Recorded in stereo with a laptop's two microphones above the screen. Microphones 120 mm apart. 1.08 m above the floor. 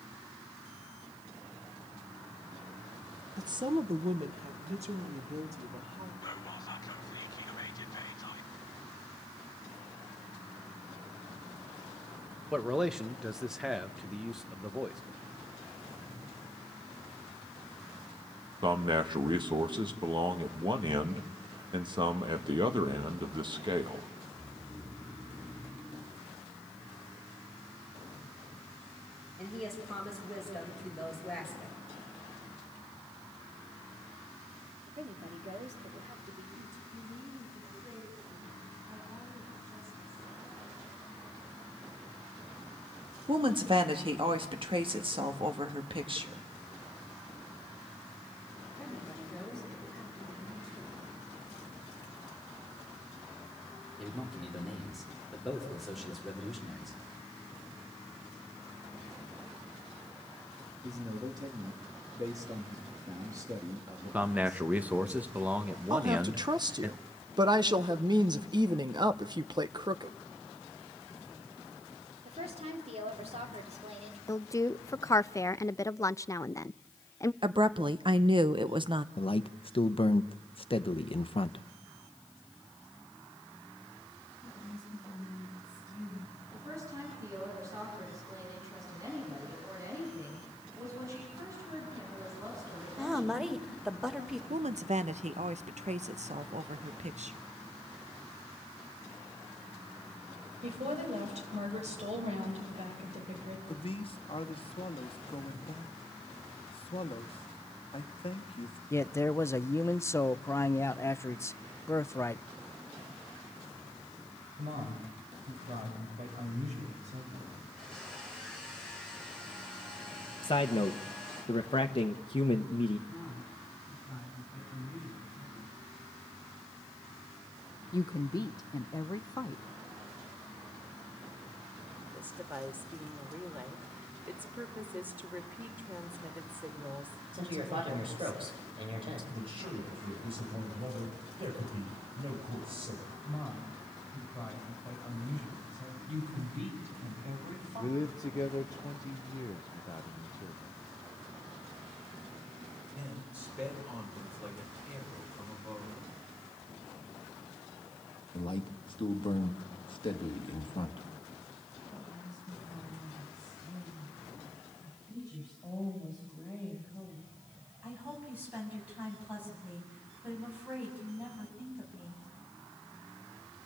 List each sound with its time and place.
3.4 s a woman speaking: 30° right (ahead or behind), 0.8 m; by 6.1 s 65° right (ahead or behind), 3 m
6.2 s whispering: 30° left (ahead or behind), 0.7 m
12.5 s a man speaking: 5° right (ahead or behind), 0.7 m
18.6 s a man speaking: 40° right (ahead or behind), 1.3 m
24.3 s snoring: 15° left (ahead or behind), 5 m
29.4 s a woman speaking: 5° left (ahead or behind), 4.5 m
34.9 s a woman speaking: 75° right (ahead or behind), 3.5 m
36.9 s a woman speaking: 20° right (ahead or behind), 8 m
43.3 s a woman speaking: 45° right (ahead or behind), 1.5 m
48.7 s a woman speaking: 10° left (ahead or behind), 8 m
54.0 s a man speaking: centre (ahead or behind), 3 m
60.8 s a man speaking: 30° right (ahead or behind), 2.5 m
64.1 s a man speaking: 15° right (ahead or behind), 1.0 m
65.9 s a woman speaking: 35° right (ahead or behind), 0.9 m
72.2 s a woman speaking: 60° right (ahead or behind), 4 m
74.3 s a woman speaking: 25° left (ahead or behind), 0.6 m
77.4 s a woman speaking: 45° right (ahead or behind), 0.8 m
79.2 s a man speaking: 50° left (ahead or behind), 1.0 m
84.4 s a woman speaking: 15° left (ahead or behind), 9 m
86.5 s a woman speaking: 25° right (ahead or behind), 7.5 m
93.0 s a woman speaking: 5° right (ahead or behind), 2.5 m
94.5 s a woman speaking: 75° right (ahead or behind), 0.6 m
100.6 s a woman speaking: 70° right (ahead or behind), 5.5 m
103.7 s a man speaking: 50° left (ahead or behind), 1.2 m
108.9 s a man speaking: 20° left (ahead or behind), 0.6 m
114.6 s a man speaking: 75° right (ahead or behind), 6 m
117.7 s a blender: 5° left (ahead or behind), 6.5 m
120.4 s a man speaking: 45° left (ahead or behind), 1.1 m
123.1 s a man speaking: 15° left (ahead or behind), 8.5 m
127.9 s a woman speaking: 30° left (ahead or behind), 0.6 m
132.1 s a woman speaking: 15° right (ahead or behind), 2.5 m
137.3 s a man speaking: 45° right (ahead or behind), 5 m
139.3 s a man speaking: 50° right (ahead or behind), 7 m
143.2 s a man speaking: 20° left (ahead or behind), 5.5 m
146.1 s a woman speaking: 75° right (ahead or behind), 5.5 m
147.8 s a man speaking: 30° left (ahead or behind), 0.7 m
152.9 s a man speaking: 10° right (ahead or behind), 5.5 m
158.3 s a man speaking: 45° left (ahead or behind), 1.4 m
161.9 s a woman speaking: 20° left (ahead or behind), 5.5 m
167.8 s a woman speaking: 10° right (ahead or behind), 6.5 m